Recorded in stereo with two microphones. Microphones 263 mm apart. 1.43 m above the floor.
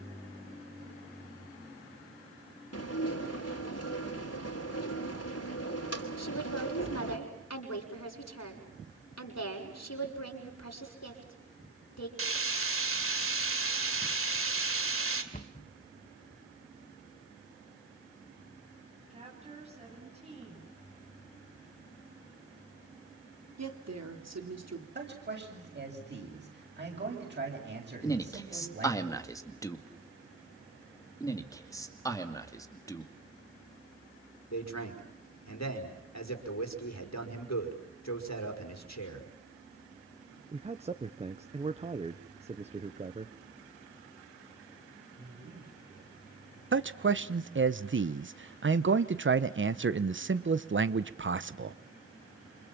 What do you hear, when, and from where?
2.7 s dishes clattering: 65° left (ahead or behind), 3 m
6.2 s a woman speaking: 75° left (ahead or behind), 7 m
12.2 s frying: 55° right (ahead or behind), 2.5 m
15.3 s a cupboard door: 30° left (ahead or behind), 1.2 m
19.1 s a woman speaking: 25° right (ahead or behind), 10 m
23.6 s a woman speaking: 75° right (ahead or behind), 3.5 m
24.9 s a man speaking: 40° right (ahead or behind), 7.5 m
28.0 s a man speaking: 10° left (ahead or behind), 2 m
31.2 s a man speaking: 10° left (ahead or behind), 2.5 m
34.5 s a man speaking: 85° left, 5 m
40.5 s a man speaking: 25° right (ahead or behind), 1.0 m
45.2 s a man speaking: 70° right (ahead or behind), 10 m
46.7 s a man speaking: 45° right (ahead or behind), 1.0 m